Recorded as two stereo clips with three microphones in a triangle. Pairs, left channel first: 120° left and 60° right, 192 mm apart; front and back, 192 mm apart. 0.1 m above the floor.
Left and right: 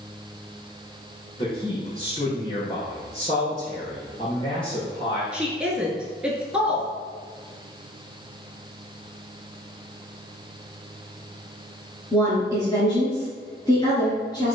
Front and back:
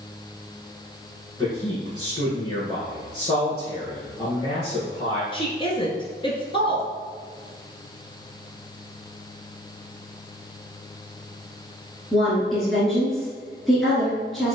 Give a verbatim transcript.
The key stood nearby, solitary, a massive pile. She isn't. It's full. One is vengeance, the other chastisement.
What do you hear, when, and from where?
1.4 s a man speaking: 60° left, 1.7 m
5.3 s a woman speaking: 15° left, 1.1 m
12.1 s a woman speaking: 85° left, 1.7 m